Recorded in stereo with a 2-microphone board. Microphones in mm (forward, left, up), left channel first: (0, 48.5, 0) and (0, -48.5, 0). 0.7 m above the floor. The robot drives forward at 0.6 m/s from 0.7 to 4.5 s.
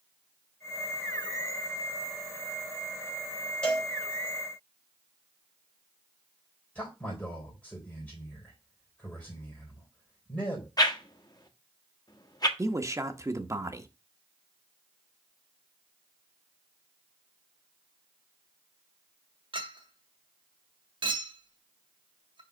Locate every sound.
3.6 s a cowbell: 10° left (ahead or behind), 3.5 m
6.8 s a man speaking: 15° left (ahead or behind), 4 m
10.8 s a whoosh: 45° left (ahead or behind), 1.0 m
12.6 s a man speaking: 30° right (ahead or behind), 0.9 m
19.5 s a clink: 60° right (ahead or behind), 1.7 m